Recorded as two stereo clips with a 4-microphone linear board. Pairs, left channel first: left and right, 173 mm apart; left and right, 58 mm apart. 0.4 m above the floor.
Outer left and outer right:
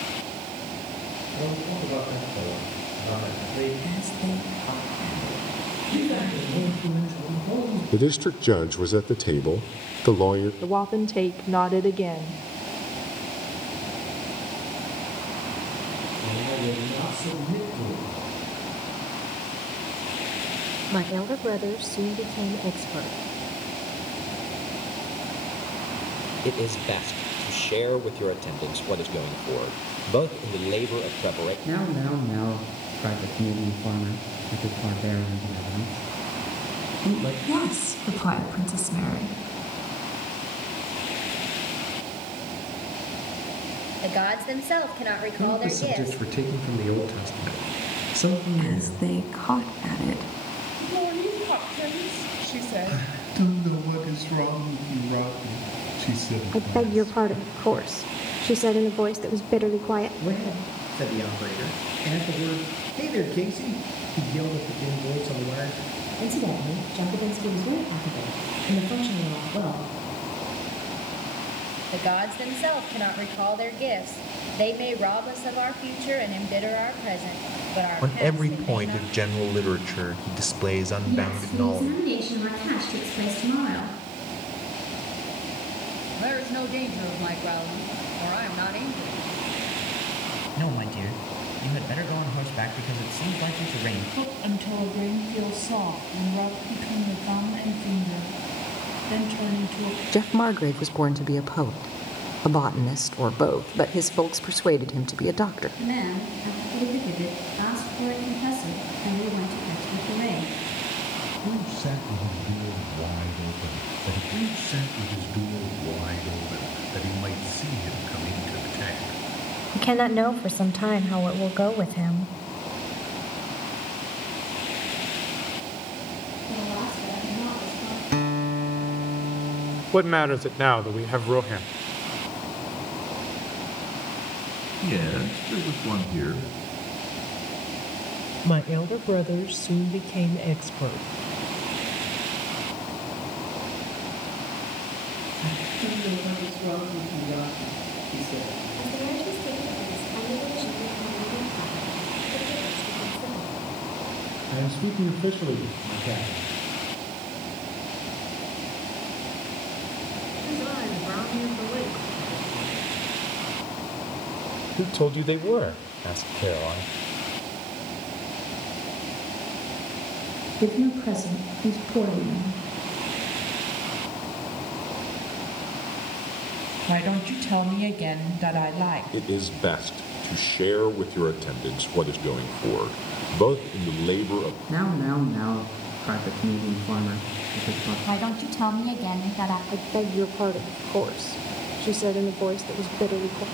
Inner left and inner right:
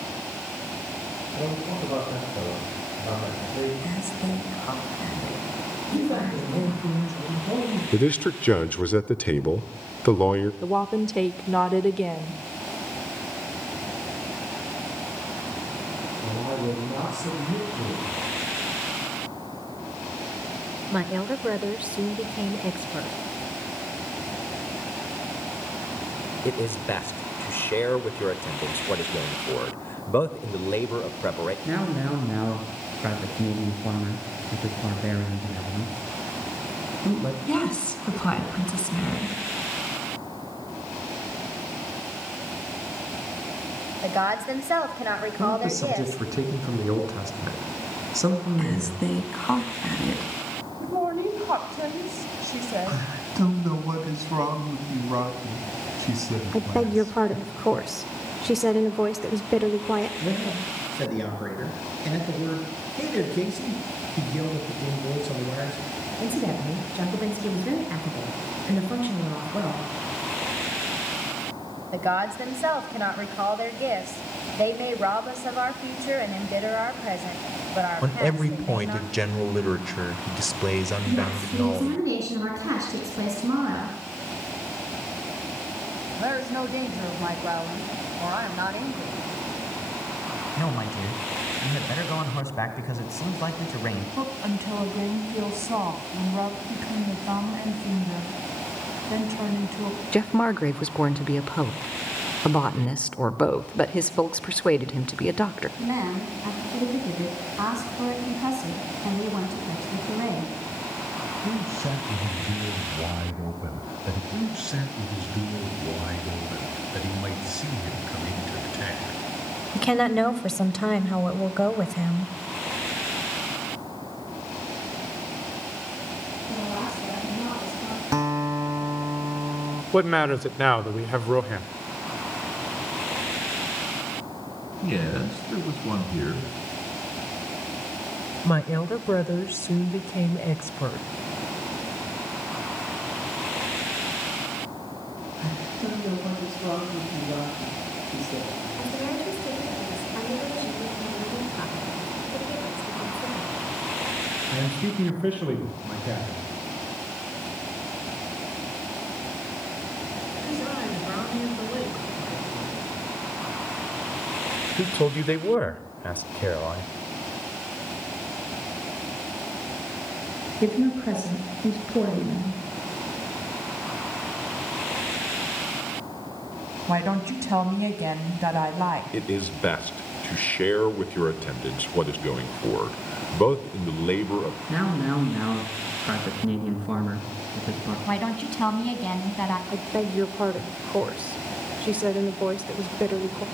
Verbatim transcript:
The district judge was at the table. The lawyer, the wapentake, nodded again. My elder brother soon became expert. It is best to share with your attendants what is going forward, both in the labor of preparation. Now, now, now, cried the Canadian farmer with his barbarian benevolence. Like, yes, replied Princess Mary. The gods themselves cannot recall their gifts. The subjects were taken from the Old Testament. Something as they caught at it. Morning, Hopkins, she said. I don't know what is wrong with you, Rocky, she said. I beg your pardon, of course, she said in a voice that was bitterly quiet. Well, said the operator, and at the word, hey there, Casey, he yelled at the dim voice on the wires. Incidentally, Doctor Bensky was very affable, and the function went off well. The gods themselves cannot recall their gifts. They may rob us of our future and embitter our present. But our on every point of general literature, he displays unbounded knowledge. Examination will attach takes place tomorrow. There is no danger of my drowning, or I am not injured. No, my dear. You had better go on horseback because it seems likely to rain. Hook until a rain feels soft and rub between the thumb and finger. Jeff Margrave was born to be a poet, a botanist, or both, but his folks persuaded him to be a doctor. The man, after the visit, asked for a compressor, and we went to catch the parade. Bruce sat with his door wide open, but Bruce sat with his door wide open, that he might see him come into the tank. We cannot know for some time how it will go with him. What matters it now that we have Rohan? Yes, there was one here. My elder brother soon became expert. I am speaking officially, my captain. Who told you they were? Asked Caroline. Give him a present before you. Why don't you tell me again that I like? It is best to share with your attendants what is going forward, both in the labor of... Now, now, now, cried the Canadian farmer. Why don't you tell me again that I... I beg your pardon, of course, she said in a voice that was bitterly quiet.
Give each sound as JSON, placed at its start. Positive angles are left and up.
{"t": 1.4, "sound": "a man speaking", "side_deg": -80, "distance_m": 9.0}
{"t": 3.8, "sound": "a woman speaking", "side_deg": 40, "distance_m": 3.5}
{"t": 5.9, "sound": "a man speaking", "side_deg": -80, "distance_m": 10.0}
{"t": 7.9, "sound": "a man speaking", "side_deg": 25, "distance_m": 0.9}
{"t": 10.6, "sound": "a woman speaking", "side_deg": 5, "distance_m": 0.7}
{"t": 16.2, "sound": "a man speaking", "side_deg": -75, "distance_m": 9.0}
{"t": 20.9, "sound": "a woman speaking", "side_deg": -25, "distance_m": 1.3}
{"t": 26.4, "sound": "a man speaking", "side_deg": 40, "distance_m": 1.2}
{"t": 31.6, "sound": "a man speaking", "side_deg": -20, "distance_m": 5.5}
{"t": 37.5, "sound": "a woman speaking", "side_deg": 15, "distance_m": 3.5}
{"t": 44.0, "sound": "a woman speaking", "side_deg": -55, "distance_m": 2.0}
{"t": 45.4, "sound": "a man speaking", "side_deg": -70, "distance_m": 4.0}
{"t": 48.6, "sound": "a woman speaking", "side_deg": 10, "distance_m": 2.5}
{"t": 50.8, "sound": "a woman speaking", "side_deg": -65, "distance_m": 2.5}
{"t": 52.9, "sound": "a man speaking", "side_deg": -70, "distance_m": 3.5}
{"t": 56.5, "sound": "a woman speaking", "side_deg": -5, "distance_m": 1.1}
{"t": 60.2, "sound": "a man speaking", "side_deg": 5, "distance_m": 5.5}
{"t": 66.2, "sound": "a woman speaking", "side_deg": -30, "distance_m": 6.0}
{"t": 71.9, "sound": "a woman speaking", "side_deg": -50, "distance_m": 2.0}
{"t": 78.0, "sound": "a man speaking", "side_deg": 0, "distance_m": 1.6}
{"t": 81.1, "sound": "a woman speaking", "side_deg": -70, "distance_m": 6.0}
{"t": 86.2, "sound": "a woman speaking", "side_deg": -60, "distance_m": 2.5}
{"t": 90.6, "sound": "a man speaking", "side_deg": 55, "distance_m": 2.5}
{"t": 94.2, "sound": "a woman speaking", "side_deg": -50, "distance_m": 3.0}
{"t": 100.1, "sound": "a woman speaking", "side_deg": 20, "distance_m": 0.9}
{"t": 105.8, "sound": "a woman speaking", "side_deg": -60, "distance_m": 4.0}
{"t": 111.4, "sound": "a man speaking", "side_deg": -65, "distance_m": 1.8}
{"t": 114.3, "sound": "a man speaking", "side_deg": -10, "distance_m": 5.0}
{"t": 119.8, "sound": "a woman speaking", "side_deg": 10, "distance_m": 1.6}
{"t": 126.5, "sound": "a woman speaking", "side_deg": 10, "distance_m": 8.5}
{"t": 128.1, "sound": "a guitar", "side_deg": -65, "distance_m": 1.2}
{"t": 129.9, "sound": "a man speaking", "side_deg": 0, "distance_m": 0.8}
{"t": 134.8, "sound": "a man speaking", "side_deg": 5, "distance_m": 4.5}
{"t": 138.4, "sound": "a woman speaking", "side_deg": 45, "distance_m": 1.2}
{"t": 145.4, "sound": "a man speaking", "side_deg": -65, "distance_m": 7.5}
{"t": 148.8, "sound": "a woman speaking", "side_deg": 30, "distance_m": 4.5}
{"t": 154.5, "sound": "a man speaking", "side_deg": -25, "distance_m": 6.5}
{"t": 160.4, "sound": "a woman speaking", "side_deg": -5, "distance_m": 6.5}
{"t": 164.8, "sound": "a man speaking", "side_deg": 30, "distance_m": 1.1}
{"t": 170.6, "sound": "a woman speaking", "side_deg": -20, "distance_m": 6.5}
{"t": 176.9, "sound": "a woman speaking", "side_deg": -55, "distance_m": 3.0}
{"t": 179.1, "sound": "a man speaking", "side_deg": 25, "distance_m": 1.4}
{"t": 184.7, "sound": "a man speaking", "side_deg": -15, "distance_m": 5.0}
{"t": 188.1, "sound": "a woman speaking", "side_deg": 20, "distance_m": 3.5}
{"t": 189.7, "sound": "a woman speaking", "side_deg": -25, "distance_m": 1.4}